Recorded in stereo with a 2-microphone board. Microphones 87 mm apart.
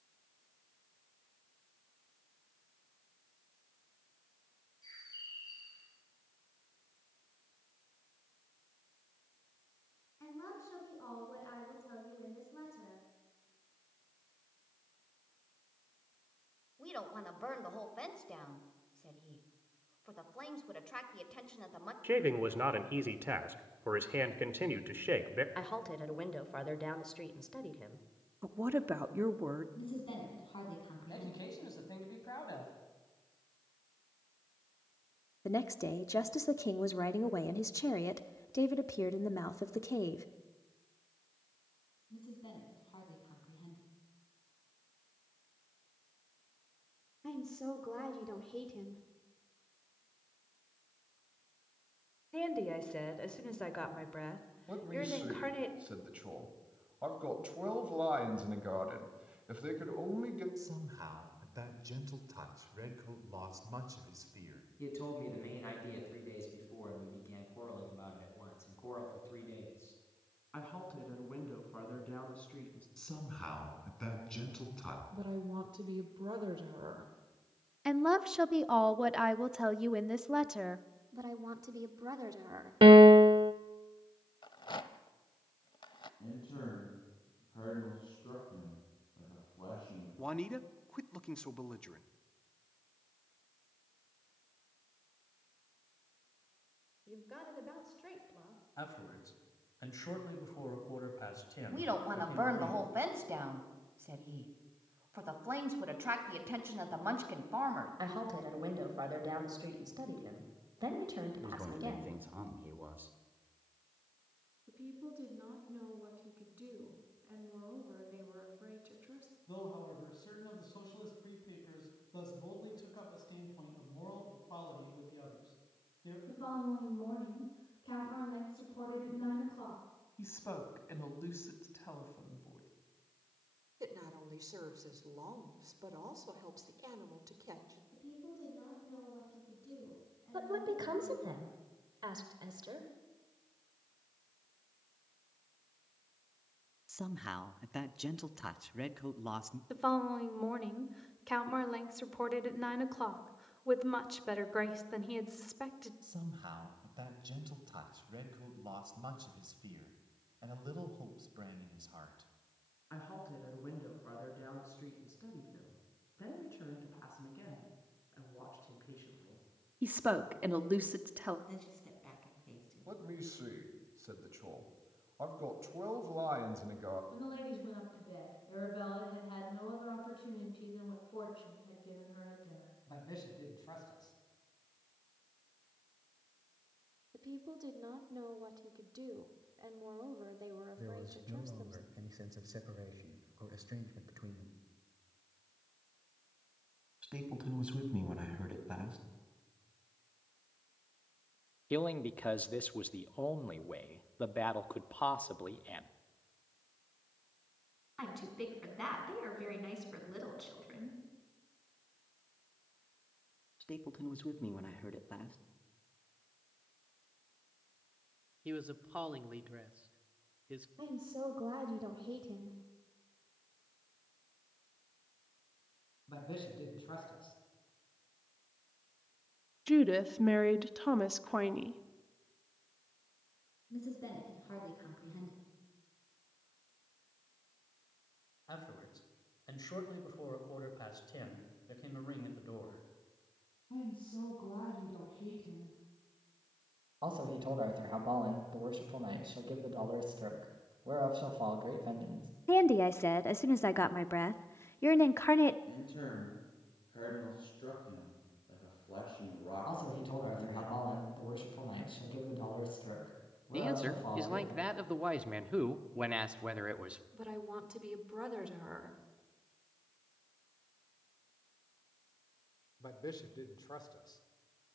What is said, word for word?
And mom showed me all what I will tell you in this letter. We don't want to burn the whole fence down, said he, for the flames would attract the attention of the monkey. Shaving was not an easy task, for his hand continued to shake. I halted at a window farther down the street and studied him. But what about your word? Missus Bennet hardly comprehended. Education is a thing to be proud of. The next day, just as the king was riding away in his chariot, David appeared in the mouth of the cave. Missus Bennet hardly comprehended. I am so glad you don't hate him. Andy, I said, as soon as I got my breath. Let me You're an see, incarnate... said the troll. I've got twelve lions in a garden. If they could only get... Somehow, at that gentle touch, Redcoat lost much of his fear. He had told me the main idea three days before, and we began quarreling about it at once, and quarreled for three days. I halted at a window farther down the street. Somehow, at that gentle touch... But I want to be a brother to her. And love shall be all what I will tell you in this letter. But I want to be a brother to her. In turn, the Cardinal struck him like a flashing... Juanita, quit looking so belligerent. You've got it about straight, Bluff. Afterwards, and shortly before a quarter past ten... We don't want to burn the whole fence down, said he, for the flames would attract the attention of the Munchkin farmer. I halted at a window farther down the street and studied him, then returned to pass him again. He things hum, he was. The people did not know what he could do, and moreover they were afraid to trust him. Though, however, certain of the socialist Free papers thus boldly took up a standpoint of moral equality with the others. There... The following morning, Count Marlanx reported at nine o'clock. He spoke in a lucid telephone voice. It not only serves as lungs, but also helps the animal to catch it. The people did not know what he could do. But what becomes of them? Asked Esther. Somehow, at that gentle touch, Redcoat lost... The following morning, Count Marlanx reported at nine o'clock, with much better grace than he had suspected. Somehow, at that gentle touch, Redcoat lost much of his fear, and a little hope sprang in his heart. I halted at a window farther down the street and studied him, then returned to pass him again, and watched him patiently. He spoke in a lucid tone. Then she stepped back and faced him. Let me see, said the troll. I've got twelve lions in a garden. When the ladies went up to bed, Arabella had had no other opportunity than what fortune had given her at dinner. But Bishop didn't trust us. The people did not know what he could do, and moreover they were afraid to trust him. There was no longer any sense of separation or estrangement between them. Stapleton was with me when I heard it last. Killing because this was the only way the battle could possibly end. I'm too big for that. They are very nice for little children. Stapleton was with me when I heard it last. He was appallingly dressed. His... I am so glad you don't hate him. But Bishop didn't trust us. Judith married Thomas Quiney. Missus Bennet hardly comprehended. Afterwards, and shortly before a quarter past ten, there came a ring at the door. I am so glad you don't hate him. Also he told Arthur how Balin, the worshipful knight, shall give the dollar a stroke, whereof shall fall great vengeance. Sandy, I said, as soon as I got my breath, you're an incarnate... In turn, the Cardinal struck him like a flashing rock. Also he told Arthur how Balin, the worshipful knight, shall give the dollar a stroke. The answer is like that of the wise man who, when asked whether it was... But I want to be a brother to her. But Bishop didn't trust us.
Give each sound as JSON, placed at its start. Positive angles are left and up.
{"t": 4.8, "sound": "a bird", "side_deg": 45, "distance_m": 9.0}
{"t": 10.2, "sound": "a woman speaking", "side_deg": 35, "distance_m": 7.5}
{"t": 16.8, "sound": "a woman speaking", "side_deg": 10, "distance_m": 2.5}
{"t": 22.0, "sound": "a man speaking", "side_deg": -25, "distance_m": 1.3}
{"t": 25.6, "sound": "a woman speaking", "side_deg": 5, "distance_m": 1.7}
{"t": 28.4, "sound": "a woman speaking", "side_deg": -25, "distance_m": 1.0}
{"t": 29.8, "sound": "a woman speaking", "side_deg": 80, "distance_m": 6.0}
{"t": 31.1, "sound": "a man speaking", "side_deg": 50, "distance_m": 4.5}
{"t": 35.5, "sound": "a woman speaking", "side_deg": 35, "distance_m": 0.8}
{"t": 42.1, "sound": "a woman speaking", "side_deg": 70, "distance_m": 5.0}
{"t": 47.2, "sound": "a woman speaking", "side_deg": 5, "distance_m": 1.8}
{"t": 52.3, "sound": "a woman speaking", "side_deg": 10, "distance_m": 2.0}
{"t": 54.7, "sound": "a man speaking", "side_deg": -15, "distance_m": 3.0}
{"t": 60.6, "sound": "a man speaking", "side_deg": -40, "distance_m": 2.5}
{"t": 64.8, "sound": "a man speaking", "side_deg": 30, "distance_m": 6.0}
{"t": 70.5, "sound": "a woman speaking", "side_deg": 15, "distance_m": 4.5}
{"t": 73.0, "sound": "a man speaking", "side_deg": 5, "distance_m": 5.5}
{"t": 75.1, "sound": "a woman speaking", "side_deg": -65, "distance_m": 1.5}
{"t": 77.8, "sound": "a woman speaking", "side_deg": -5, "distance_m": 0.7}
{"t": 81.1, "sound": "a woman speaking", "side_deg": -40, "distance_m": 1.4}
{"t": 82.8, "sound": "a piano", "side_deg": -85, "distance_m": 0.8}
{"t": 84.4, "sound": "a rattle", "side_deg": 65, "distance_m": 0.8}
{"t": 86.2, "sound": "a man speaking", "side_deg": 65, "distance_m": 5.0}
{"t": 90.2, "sound": "a man speaking", "side_deg": 10, "distance_m": 0.8}
{"t": 97.1, "sound": "a woman speaking", "side_deg": 0, "distance_m": 2.5}
{"t": 98.8, "sound": "a man speaking", "side_deg": 40, "distance_m": 3.0}
{"t": 101.7, "sound": "a woman speaking", "side_deg": -30, "distance_m": 3.0}
{"t": 108.0, "sound": "a woman speaking", "side_deg": -50, "distance_m": 3.0}
{"t": 111.4, "sound": "a man speaking", "side_deg": -25, "distance_m": 1.9}
{"t": 114.7, "sound": "a woman speaking", "side_deg": -20, "distance_m": 6.0}
{"t": 119.5, "sound": "a man speaking", "side_deg": 50, "distance_m": 5.0}
{"t": 126.3, "sound": "a woman speaking", "side_deg": 70, "distance_m": 8.5}
{"t": 130.2, "sound": "a woman speaking", "side_deg": 30, "distance_m": 3.0}
{"t": 133.8, "sound": "a woman speaking", "side_deg": -45, "distance_m": 2.0}
{"t": 137.9, "sound": "a woman speaking", "side_deg": 30, "distance_m": 6.5}
{"t": 140.3, "sound": "a woman speaking", "side_deg": -55, "distance_m": 2.5}
{"t": 146.9, "sound": "a man speaking", "side_deg": -5, "distance_m": 0.6}
{"t": 149.7, "sound": "a woman speaking", "side_deg": 0, "distance_m": 1.4}
{"t": 156.0, "sound": "a man speaking", "side_deg": -60, "distance_m": 2.5}
{"t": 162.9, "sound": "a woman speaking", "side_deg": 30, "distance_m": 7.0}
{"t": 169.8, "sound": "a woman speaking", "side_deg": -20, "distance_m": 1.1}
{"t": 171.5, "sound": "a woman speaking", "side_deg": 5, "distance_m": 5.5}
{"t": 172.9, "sound": "a man speaking", "side_deg": -35, "distance_m": 2.5}
{"t": 177.1, "sound": "a woman speaking", "side_deg": 80, "distance_m": 7.0}
{"t": 182.9, "sound": "a man speaking", "side_deg": 50, "distance_m": 5.0}
{"t": 187.1, "sound": "a woman speaking", "side_deg": -50, "distance_m": 1.7}
{"t": 190.8, "sound": "a man speaking", "side_deg": -45, "distance_m": 2.0}
{"t": 197.0, "sound": "a man speaking", "side_deg": -10, "distance_m": 3.5}
{"t": 201.7, "sound": "a man speaking", "side_deg": 20, "distance_m": 0.7}
{"t": 208.0, "sound": "a woman speaking", "side_deg": 0, "distance_m": 6.0}
{"t": 213.6, "sound": "a man speaking", "side_deg": 15, "distance_m": 1.2}
{"t": 218.4, "sound": "a man speaking", "side_deg": -15, "distance_m": 0.9}
{"t": 220.8, "sound": "a woman speaking", "side_deg": -55, "distance_m": 2.0}
{"t": 226.1, "sound": "a man speaking", "side_deg": 70, "distance_m": 5.0}
{"t": 229.7, "sound": "a woman speaking", "side_deg": 0, "distance_m": 0.6}
{"t": 233.7, "sound": "a woman speaking", "side_deg": 40, "distance_m": 7.5}
{"t": 238.5, "sound": "a man speaking", "side_deg": 50, "distance_m": 3.0}
{"t": 243.7, "sound": "a woman speaking", "side_deg": 80, "distance_m": 4.5}
{"t": 247.0, "sound": "a man speaking", "side_deg": -60, "distance_m": 2.5}
{"t": 252.5, "sound": "a woman speaking", "side_deg": 30, "distance_m": 0.7}
{"t": 255.7, "sound": "a man speaking", "side_deg": 65, "distance_m": 8.5}
{"t": 259.6, "sound": "a man speaking", "side_deg": 75, "distance_m": 5.5}
{"t": 263.5, "sound": "a man speaking", "side_deg": -10, "distance_m": 1.0}
{"t": 267.1, "sound": "a woman speaking", "side_deg": -10, "distance_m": 2.0}
{"t": 272.8, "sound": "a man speaking", "side_deg": 55, "distance_m": 1.8}